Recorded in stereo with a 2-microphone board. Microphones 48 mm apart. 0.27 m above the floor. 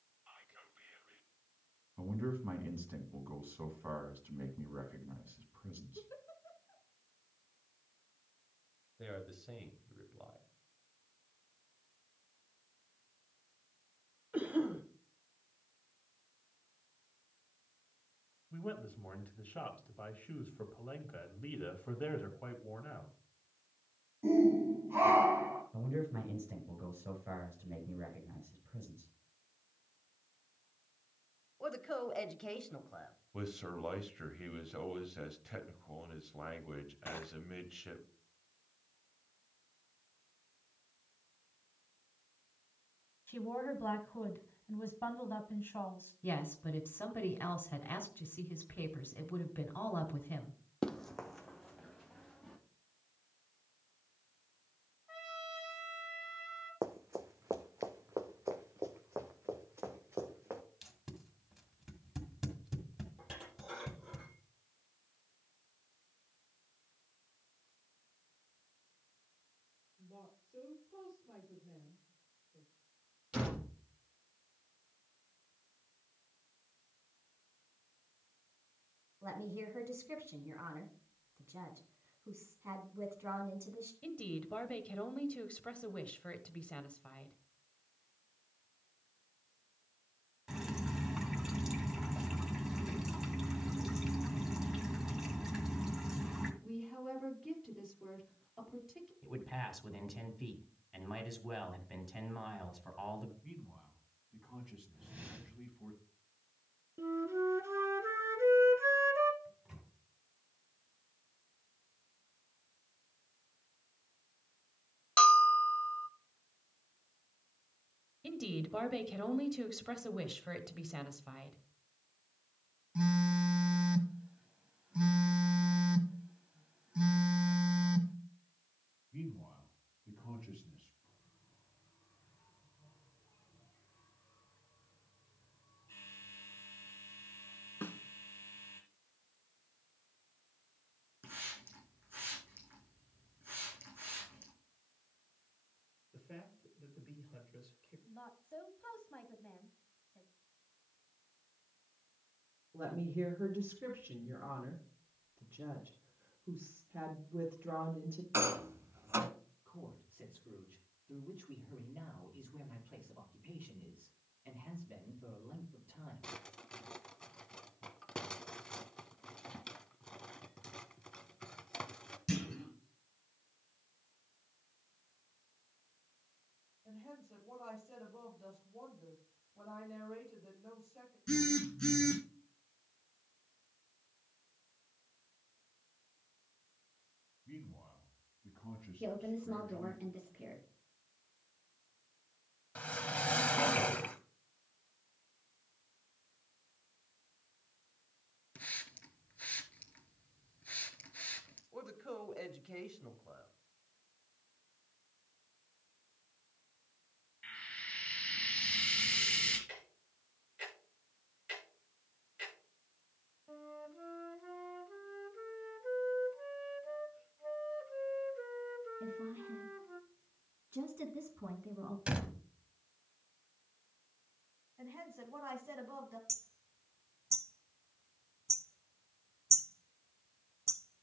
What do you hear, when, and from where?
0.3 s whispering: 25° right (ahead or behind), 1.0 m
2.0 s a man speaking: 45° right (ahead or behind), 2.5 m
6.0 s a giggle: 75° left (ahead or behind), 1.1 m
9.0 s a man speaking: 10° right (ahead or behind), 1.2 m
14.3 s a cough: 30° right (ahead or behind), 1.6 m
18.5 s a man speaking: 30° left (ahead or behind), 1.7 m
24.2 s a shout: 50° right (ahead or behind), 2.5 m
25.7 s a man speaking: 55° right (ahead or behind), 4.5 m
31.6 s a woman speaking: 10° left (ahead or behind), 1.1 m
33.3 s a man speaking: 5° right (ahead or behind), 1.1 m
37.0 s crushing: 50° left (ahead or behind), 1.1 m
43.3 s a woman speaking: 50° left (ahead or behind), 2 m
46.2 s a woman speaking: 45° left (ahead or behind), 1.9 m
50.8 s running footsteps: 15° left (ahead or behind), 0.5 m; by 52.6 s centre (ahead or behind), 3 m
55.1 s a trumpet: 15° right (ahead or behind), 2.5 m
56.8 s running footsteps: 65° right (ahead or behind), 0.9 m; by 60.6 s 60° right (ahead or behind), 2.5 m
60.8 s tape being pulled: 5° right (ahead or behind), 1.9 m
63.2 s dishes clattering: 20° right (ahead or behind), 5.5 m
70.0 s a woman speaking: 10° right (ahead or behind), 5.5 m
73.3 s a door slam: 20° right (ahead or behind), 6 m
79.2 s a woman speaking: 60° right (ahead or behind), 3 m
84.0 s a woman speaking: 25° left (ahead or behind), 1.1 m
90.5 s dripping: 10° right (ahead or behind), 2 m
96.6 s a woman speaking: 10° right (ahead or behind), 4.5 m
99.2 s a man speaking: centre (ahead or behind), 1.9 m
103.4 s a man speaking: 10° right (ahead or behind), 2.5 m
104.9 s a whoosh: 35° right (ahead or behind), 1.6 m
107.0 s a flute: 65° right (ahead or behind), 1.0 m
109.5 s a microwave: 15° right (ahead or behind), 2 m
115.2 s a bell: 20° left (ahead or behind), 0.7 m
118.2 s a woman speaking: 5° right (ahead or behind), 1.2 m
123.0 s a phone buzzing: 20° right (ahead or behind), 1.0 m
129.1 s a man speaking: 15° right (ahead or behind), 5 m
131.0 s a bell: 70° left (ahead or behind), 1.7 m
137.8 s a snare drum: 40° left (ahead or behind), 0.5 m
141.2 s a hiss: 45° right (ahead or behind), 6.5 m
146.1 s a man speaking: 10° right (ahead or behind), 5 m
148.1 s a woman speaking: 25° left (ahead or behind), 1.8 m
152.7 s a woman speaking: 45° right (ahead or behind), 3 m
158.3 s a rattle: 65° right (ahead or behind), 0.8 m
159.7 s a man speaking: 35° right (ahead or behind), 6.5 m
166.2 s a drawer: 15° left (ahead or behind), 0.5 m
172.3 s a clunk: 5° left (ahead or behind), 4 m
176.8 s a woman speaking: 10° right (ahead or behind), 6.5 m
181.3 s a phone buzzing: 10° left (ahead or behind), 3.5 m
187.5 s a man speaking: 10° left (ahead or behind), 2 m
189.0 s a woman speaking: 25° right (ahead or behind), 5.5 m
192.8 s a whoosh: 30° left (ahead or behind), 0.7 m
198.6 s a hiss: 35° left (ahead or behind), 0.9 m
201.7 s a woman speaking: 10° right (ahead or behind), 1.1 m
207.4 s frying: 20° left (ahead or behind), 2.5 m
209.7 s ticking: 25° right (ahead or behind), 7.5 m
213.5 s a flute: 15° right (ahead or behind), 0.8 m
219.0 s a woman speaking: 50° right (ahead or behind), 3 m
222.1 s a door slam: 25° right (ahead or behind), 1.2 m
224.8 s a woman speaking: 55° right (ahead or behind), 2.5 m
226.3 s hammering: 80° right, 0.5 m